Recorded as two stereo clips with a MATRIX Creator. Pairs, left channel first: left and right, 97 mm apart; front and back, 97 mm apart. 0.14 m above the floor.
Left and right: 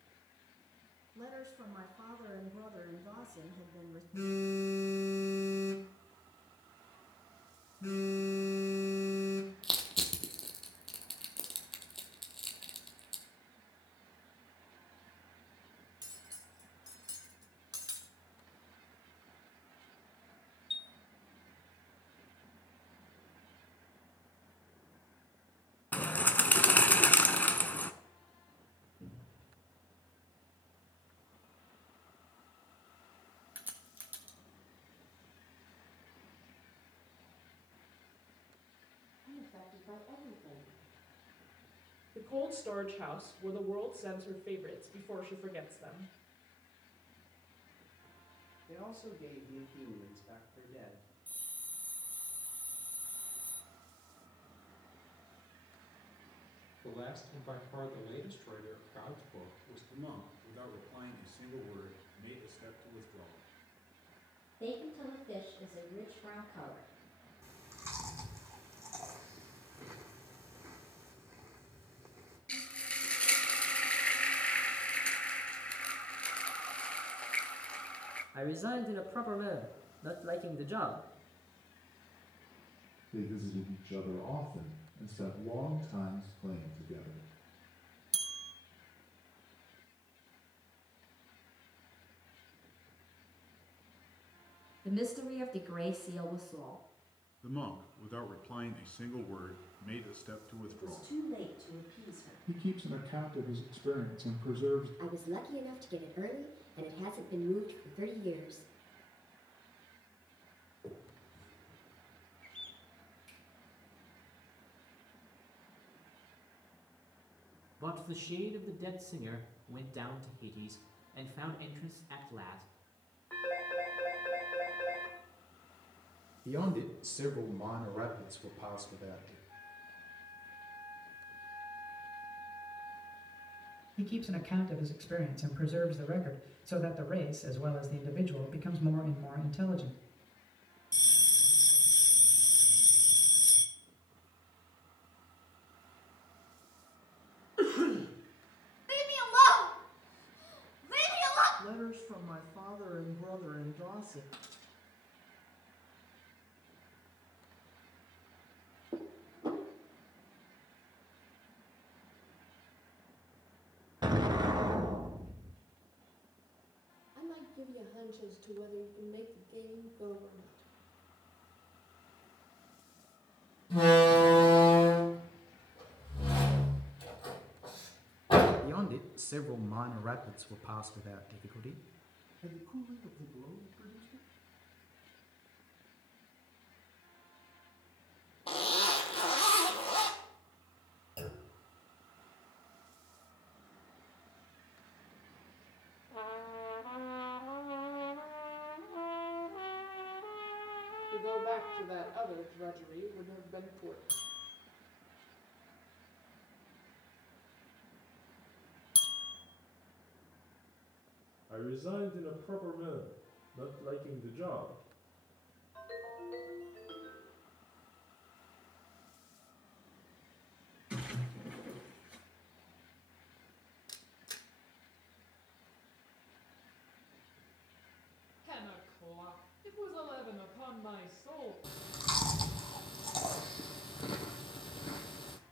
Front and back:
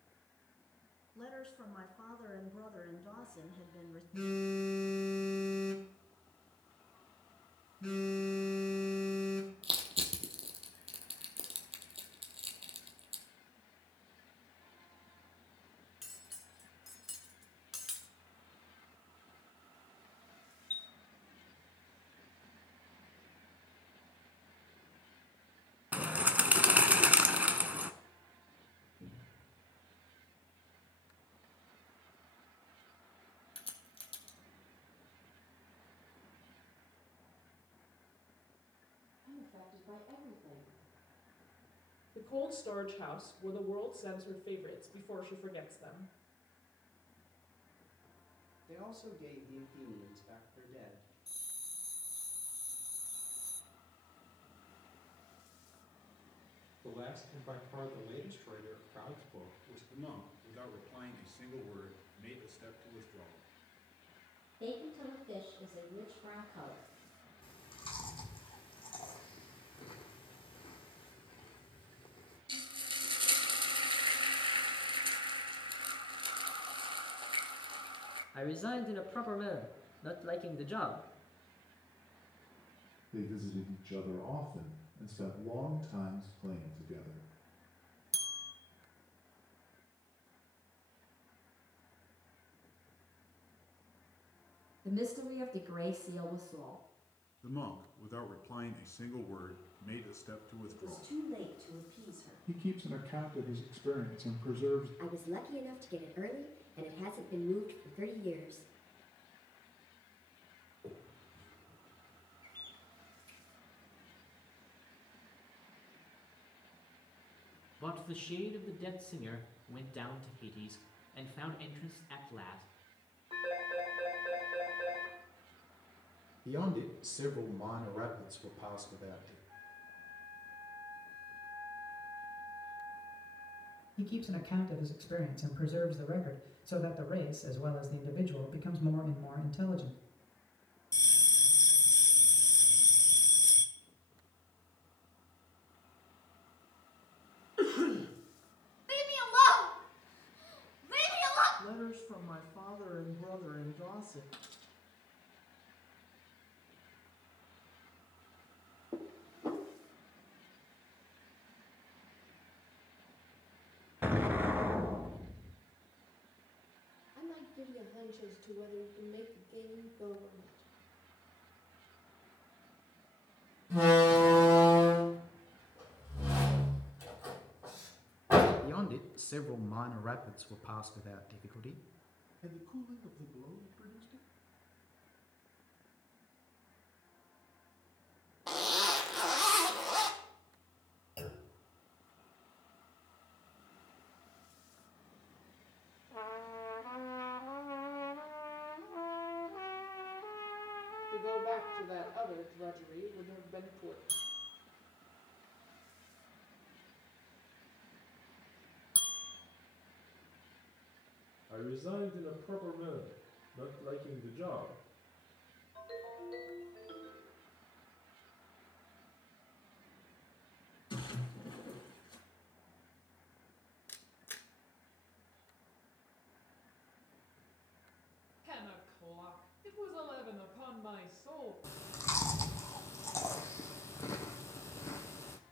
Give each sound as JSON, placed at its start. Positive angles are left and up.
{"t": 1.1, "sound": "a woman speaking", "azimuth_deg": -75, "distance_m": 1.6}
{"t": 4.1, "sound": "a phone buzzing", "azimuth_deg": 70, "distance_m": 1.4}
{"t": 9.6, "sound": "crushing", "azimuth_deg": 175, "distance_m": 1.3}
{"t": 16.0, "sound": "cutlery clinking", "azimuth_deg": -95, "distance_m": 1.1}
{"t": 20.7, "sound": "a chime", "azimuth_deg": 75, "distance_m": 0.7}
{"t": 25.9, "sound": "a bird", "azimuth_deg": 130, "distance_m": 0.6}
{"t": 29.0, "sound": "a cupboard door", "azimuth_deg": 170, "distance_m": 4.5}
{"t": 33.5, "sound": "a crack", "azimuth_deg": -20, "distance_m": 1.5}
{"t": 39.2, "sound": "a woman speaking", "azimuth_deg": 160, "distance_m": 6.0}
{"t": 42.1, "sound": "a woman speaking", "azimuth_deg": -15, "distance_m": 2.5}
{"t": 48.7, "sound": "a man speaking", "azimuth_deg": 150, "distance_m": 4.5}
{"t": 51.3, "sound": "a bell", "azimuth_deg": 25, "distance_m": 0.6}
{"t": 56.8, "sound": "a man speaking", "azimuth_deg": 115, "distance_m": 4.0}
{"t": 59.9, "sound": "a man speaking", "azimuth_deg": -95, "distance_m": 2.5}
{"t": 64.6, "sound": "a woman speaking", "azimuth_deg": 150, "distance_m": 4.5}
{"t": 67.4, "sound": "chewing", "azimuth_deg": -30, "distance_m": 1.8}
{"t": 72.5, "sound": "frying", "azimuth_deg": 165, "distance_m": 0.7}
{"t": 78.3, "sound": "a man speaking", "azimuth_deg": -65, "distance_m": 1.3}
{"t": 83.1, "sound": "a man speaking", "azimuth_deg": 145, "distance_m": 4.0}
{"t": 88.1, "sound": "a bell", "azimuth_deg": -130, "distance_m": 0.6}
{"t": 94.8, "sound": "a woman speaking", "azimuth_deg": 180, "distance_m": 1.2}
{"t": 97.4, "sound": "a man speaking", "azimuth_deg": 25, "distance_m": 1.2}
{"t": 100.7, "sound": "a woman speaking", "azimuth_deg": 130, "distance_m": 5.5}
{"t": 102.5, "sound": "a man speaking", "azimuth_deg": -120, "distance_m": 3.0}
{"t": 105.0, "sound": "a woman speaking", "azimuth_deg": -120, "distance_m": 2.5}
{"t": 110.8, "sound": "a finger snap", "azimuth_deg": 180, "distance_m": 5.0}
{"t": 112.4, "sound": "a bird", "azimuth_deg": 165, "distance_m": 1.7}
{"t": 117.8, "sound": "a man speaking", "azimuth_deg": -70, "distance_m": 1.9}
{"t": 123.3, "sound": "a phone ringing", "azimuth_deg": 160, "distance_m": 3.0}
{"t": 126.5, "sound": "a man speaking", "azimuth_deg": -150, "distance_m": 3.0}
{"t": 129.5, "sound": "a flute", "azimuth_deg": -145, "distance_m": 3.5}
{"t": 134.0, "sound": "a man speaking", "azimuth_deg": 5, "distance_m": 3.0}
{"t": 140.9, "sound": "a bell", "azimuth_deg": 50, "distance_m": 0.9}
{"t": 147.6, "sound": "a cough", "azimuth_deg": 140, "distance_m": 4.5}
{"t": 148.9, "sound": "a shout", "azimuth_deg": 50, "distance_m": 1.7}
{"t": 151.6, "sound": "a woman speaking", "azimuth_deg": -35, "distance_m": 1.3}
{"t": 154.3, "sound": "a dropped coin", "azimuth_deg": -150, "distance_m": 2.5}
{"t": 158.9, "sound": "dishes clattering", "azimuth_deg": -130, "distance_m": 2.5}
{"t": 164.0, "sound": "an explosion", "azimuth_deg": -115, "distance_m": 0.8}
{"t": 167.2, "sound": "a woman speaking", "azimuth_deg": -135, "distance_m": 3.5}
{"t": 173.7, "sound": "a door slam", "azimuth_deg": 115, "distance_m": 3.5}
{"t": 178.6, "sound": "a man speaking", "azimuth_deg": -55, "distance_m": 1.1}
{"t": 182.4, "sound": "a man speaking", "azimuth_deg": -160, "distance_m": 4.0}
{"t": 188.5, "sound": "a zipper", "azimuth_deg": 90, "distance_m": 1.4}
{"t": 191.2, "sound": "a clunk", "azimuth_deg": -75, "distance_m": 2.5}
{"t": 196.1, "sound": "a trumpet", "azimuth_deg": 55, "distance_m": 0.5}
{"t": 201.1, "sound": "a woman speaking", "azimuth_deg": -130, "distance_m": 3.5}
{"t": 204.1, "sound": "a bell", "azimuth_deg": 165, "distance_m": 3.0}
{"t": 208.9, "sound": "a bell", "azimuth_deg": 75, "distance_m": 1.1}
{"t": 211.5, "sound": "a man speaking", "azimuth_deg": -155, "distance_m": 1.8}
{"t": 215.8, "sound": "a ringtone", "azimuth_deg": 160, "distance_m": 2.5}
{"t": 220.9, "sound": "a splash", "azimuth_deg": -15, "distance_m": 2.5}
{"t": 223.9, "sound": "a camera shutter", "azimuth_deg": 65, "distance_m": 0.6}
{"t": 228.4, "sound": "a woman speaking", "azimuth_deg": 125, "distance_m": 3.0}
{"t": 231.6, "sound": "chewing", "azimuth_deg": 60, "distance_m": 0.9}